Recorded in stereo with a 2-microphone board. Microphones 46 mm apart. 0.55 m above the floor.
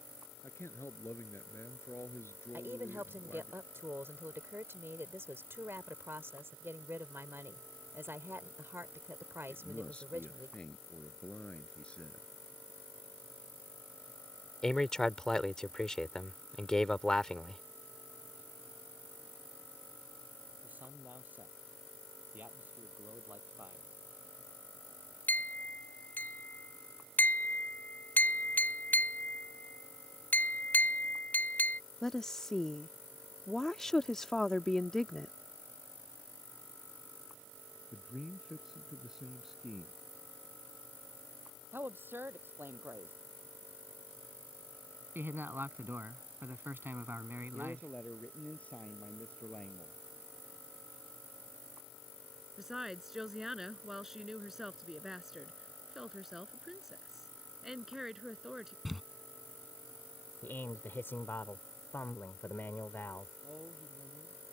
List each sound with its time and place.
0.4 s a man speaking: 65° left (ahead or behind)
2.5 s a woman speaking: 60° right (ahead or behind)
9.5 s a man speaking: 20° left (ahead or behind)
14.6 s a man speaking: 15° left (ahead or behind)
20.6 s a man speaking: 40° right (ahead or behind)
25.3 s a clink: 40° left (ahead or behind)
32.0 s a woman speaking: 15° left (ahead or behind)
37.9 s a man speaking: 10° right (ahead or behind)
41.7 s a woman speaking: 50° right (ahead or behind)
45.1 s a man speaking: 50° right (ahead or behind)
47.5 s a man speaking: 30° left (ahead or behind)
52.6 s a woman speaking: 10° right (ahead or behind)
58.9 s crumpling: 5° right (ahead or behind)
60.4 s a man speaking: 55° left (ahead or behind)
63.4 s a man speaking: 5° left (ahead or behind)